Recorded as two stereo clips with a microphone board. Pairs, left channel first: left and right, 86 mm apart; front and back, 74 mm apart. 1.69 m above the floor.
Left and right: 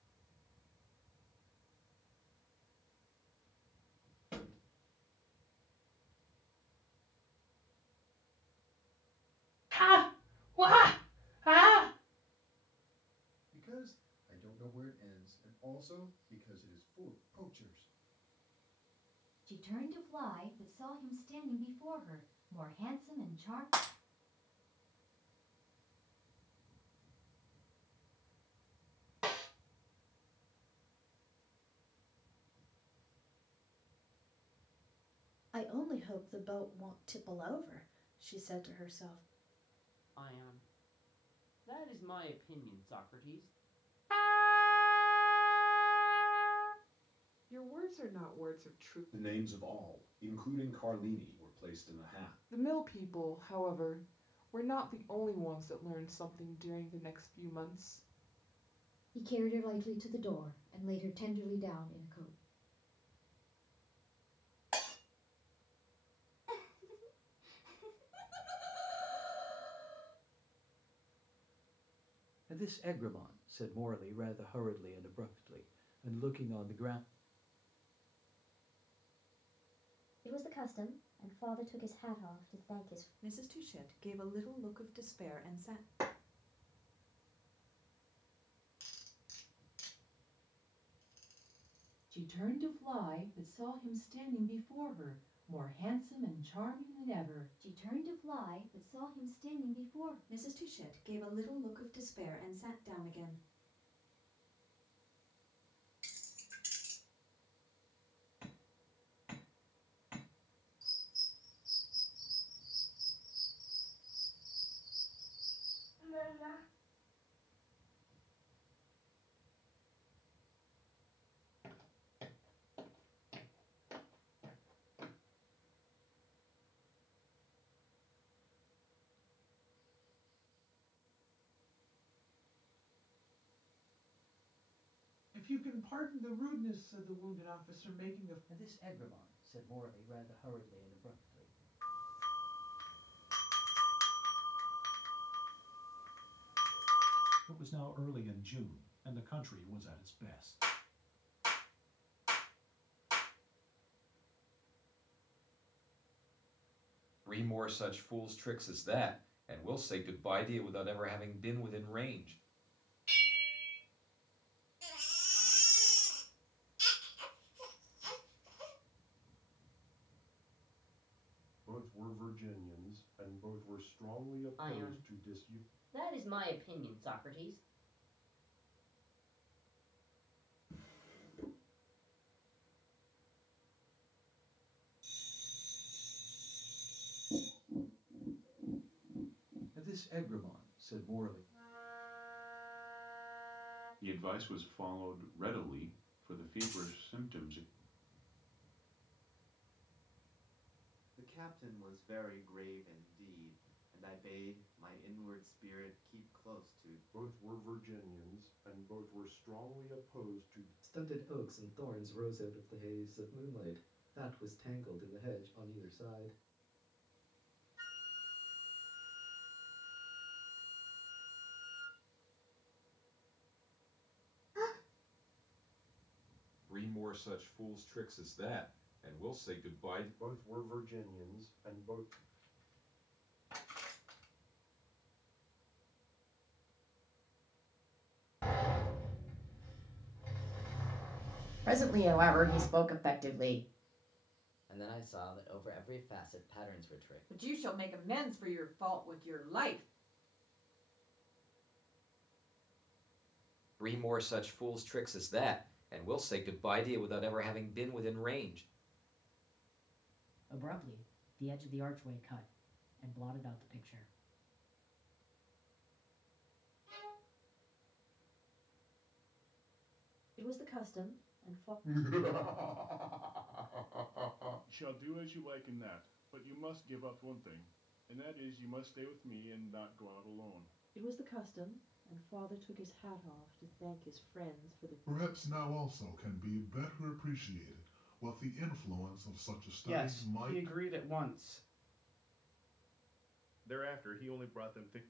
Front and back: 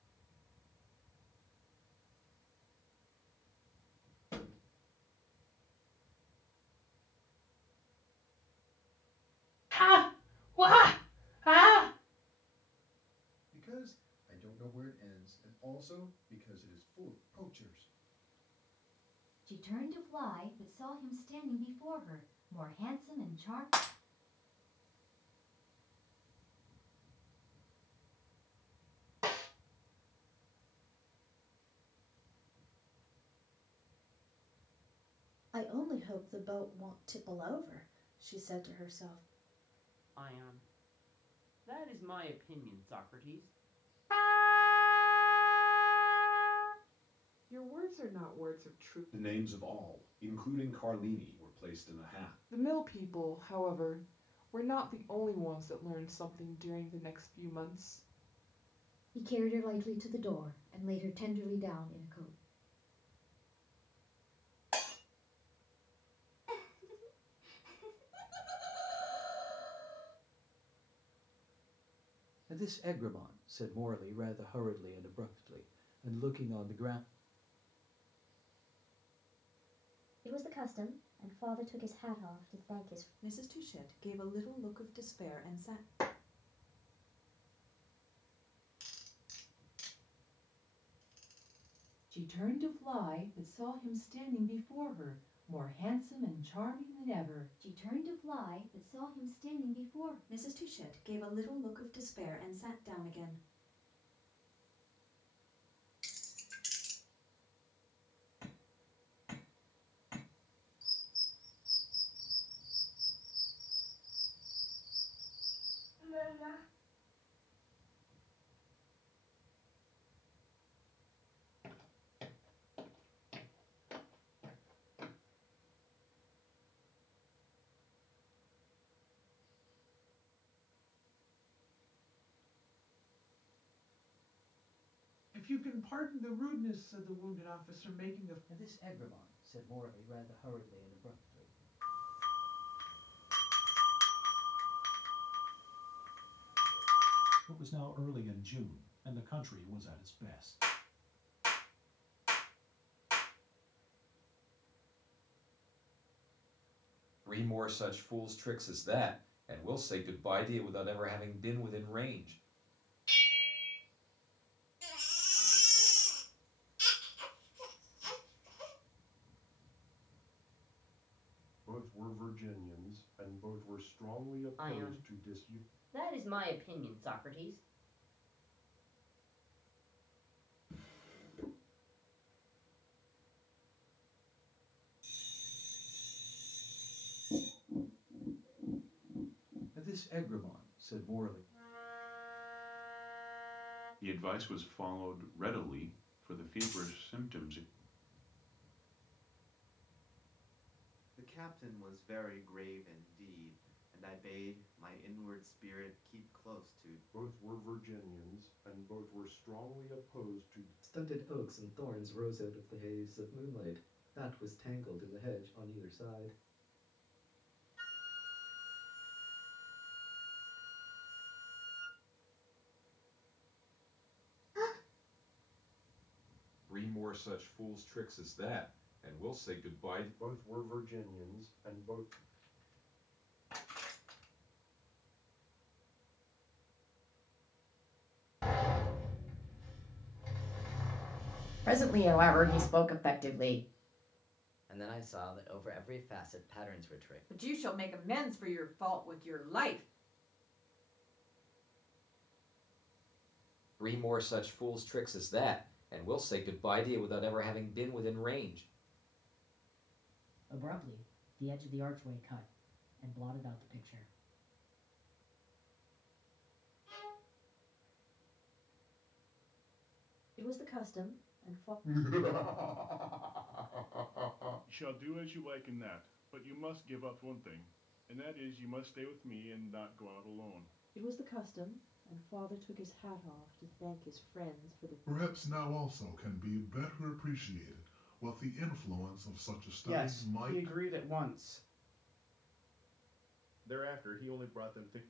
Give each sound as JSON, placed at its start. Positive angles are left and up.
{"t": 4.3, "sound": "a thud", "azimuth_deg": -25, "distance_m": 1.4}
{"t": 9.7, "sound": "a scream", "azimuth_deg": -55, "distance_m": 2.0}
{"t": 13.5, "sound": "a man speaking", "azimuth_deg": -65, "distance_m": 1.8}
{"t": 19.5, "sound": "a woman speaking", "azimuth_deg": -25, "distance_m": 1.3}
{"t": 23.7, "sound": "breaking glass", "azimuth_deg": -90, "distance_m": 1.2}
{"t": 29.2, "sound": "a snare drum", "azimuth_deg": -160, "distance_m": 1.3}
{"t": 35.5, "sound": "a woman speaking", "azimuth_deg": -170, "distance_m": 0.8}
{"t": 40.2, "sound": "a man speaking", "azimuth_deg": 120, "distance_m": 0.6}
{"t": 44.1, "sound": "a trumpet", "azimuth_deg": 15, "distance_m": 0.6}
{"t": 47.5, "sound": "a woman speaking", "azimuth_deg": -175, "distance_m": 0.7}
{"t": 49.1, "sound": "a man speaking", "azimuth_deg": -75, "distance_m": 1.1}
{"t": 52.5, "sound": "a woman speaking", "azimuth_deg": 40, "distance_m": 0.5}
{"t": 59.1, "sound": "a woman speaking", "azimuth_deg": 60, "distance_m": 0.5}
{"t": 64.7, "sound": "breaking glass", "azimuth_deg": -145, "distance_m": 1.7}
{"t": 66.5, "sound": "a giggle", "azimuth_deg": -60, "distance_m": 2.5}
{"t": 68.1, "sound": "laughter", "azimuth_deg": 20, "distance_m": 0.6}
{"t": 72.5, "sound": "a man speaking", "azimuth_deg": -155, "distance_m": 0.6}
{"t": 80.2, "sound": "a woman speaking", "azimuth_deg": 140, "distance_m": 0.5}
{"t": 83.2, "sound": "a woman speaking", "azimuth_deg": -15, "distance_m": 0.7}
{"t": 86.0, "sound": "a clap", "azimuth_deg": -35, "distance_m": 1.5}
{"t": 88.8, "sound": "cutlery clinking", "azimuth_deg": 65, "distance_m": 0.9}
{"t": 92.1, "sound": "a woman speaking", "azimuth_deg": -55, "distance_m": 1.6}
{"t": 97.6, "sound": "a woman speaking", "azimuth_deg": -65, "distance_m": 1.4}
{"t": 100.3, "sound": "a woman speaking", "azimuth_deg": -60, "distance_m": 1.9}
{"t": 106.0, "sound": "keys jangling", "azimuth_deg": -95, "distance_m": 0.6}
{"t": 108.4, "sound": "hammering", "azimuth_deg": -30, "distance_m": 2.0}
{"t": 110.8, "sound": "a bird", "azimuth_deg": 0, "distance_m": 0.7}
{"t": 116.0, "sound": "a child speaking", "azimuth_deg": -25, "distance_m": 2.5}
{"t": 121.6, "sound": "footsteps", "azimuth_deg": -110, "distance_m": 1.9}
{"t": 135.3, "sound": "a woman speaking", "azimuth_deg": -70, "distance_m": 1.9}
{"t": 138.5, "sound": "a man speaking", "azimuth_deg": 0, "distance_m": 0.9}
{"t": 141.8, "sound": "a doorbell", "azimuth_deg": 45, "distance_m": 0.5}
{"t": 147.5, "sound": "a man speaking", "azimuth_deg": -160, "distance_m": 1.2}
{"t": 150.6, "sound": "a clap", "azimuth_deg": -55, "distance_m": 2.5}
{"t": 157.3, "sound": "a man speaking", "azimuth_deg": -160, "distance_m": 0.8}
{"t": 163.1, "sound": "a bell", "azimuth_deg": -30, "distance_m": 1.6}
{"t": 164.8, "sound": "a baby crying", "azimuth_deg": -50, "distance_m": 1.8}
{"t": 171.7, "sound": "a man speaking", "azimuth_deg": -70, "distance_m": 1.9}
{"t": 174.6, "sound": "a man speaking", "azimuth_deg": -115, "distance_m": 1.0}
{"t": 180.7, "sound": "a drawer", "azimuth_deg": 80, "distance_m": 1.2}
{"t": 185.0, "sound": "a bell", "azimuth_deg": -130, "distance_m": 0.9}
{"t": 187.3, "sound": "tapping", "azimuth_deg": -75, "distance_m": 0.8}
{"t": 189.8, "sound": "a man speaking", "azimuth_deg": -50, "distance_m": 0.9}
{"t": 191.5, "sound": "a flute", "azimuth_deg": -30, "distance_m": 1.9}
{"t": 194.0, "sound": "a man speaking", "azimuth_deg": -95, "distance_m": 0.9}
{"t": 196.6, "sound": "a dropped coin", "azimuth_deg": -35, "distance_m": 2.0}
{"t": 201.2, "sound": "a man speaking", "azimuth_deg": -85, "distance_m": 0.9}
{"t": 207.1, "sound": "a man speaking", "azimuth_deg": -40, "distance_m": 0.9}
{"t": 210.8, "sound": "a man speaking", "azimuth_deg": -50, "distance_m": 1.5}
{"t": 217.8, "sound": "a flute", "azimuth_deg": -70, "distance_m": 0.6}
{"t": 224.6, "sound": "a gasp", "azimuth_deg": -100, "distance_m": 1.4}
{"t": 226.7, "sound": "a man speaking", "azimuth_deg": -55, "distance_m": 2.0}
{"t": 230.2, "sound": "a man speaking", "azimuth_deg": -40, "distance_m": 1.6}
{"t": 232.1, "sound": "crushing", "azimuth_deg": -45, "distance_m": 2.5}
{"t": 238.4, "sound": "a sliding door", "azimuth_deg": 70, "distance_m": 1.3}
{"t": 241.7, "sound": "a woman speaking", "azimuth_deg": -50, "distance_m": 0.7}
{"t": 244.7, "sound": "a man speaking", "azimuth_deg": 80, "distance_m": 0.6}
{"t": 247.3, "sound": "a woman speaking", "azimuth_deg": -80, "distance_m": 1.1}
{"t": 253.8, "sound": "a man speaking", "azimuth_deg": -5, "distance_m": 0.6}
{"t": 260.5, "sound": "a man speaking", "azimuth_deg": -170, "distance_m": 0.8}
{"t": 266.9, "sound": "a violin", "azimuth_deg": -75, "distance_m": 2.0}
{"t": 270.4, "sound": "a woman speaking", "azimuth_deg": -40, "distance_m": 1.6}
{"t": 271.8, "sound": "laughter", "azimuth_deg": -25, "distance_m": 1.4}
{"t": 274.7, "sound": "a man speaking", "azimuth_deg": -110, "distance_m": 0.5}
{"t": 280.9, "sound": "a woman speaking", "azimuth_deg": -20, "distance_m": 1.7}
{"t": 285.1, "sound": "a man speaking", "azimuth_deg": -70, "distance_m": 2.5}
{"t": 289.9, "sound": "a man speaking", "azimuth_deg": -165, "distance_m": 0.9}
{"t": 293.6, "sound": "a man speaking", "azimuth_deg": -165, "distance_m": 0.6}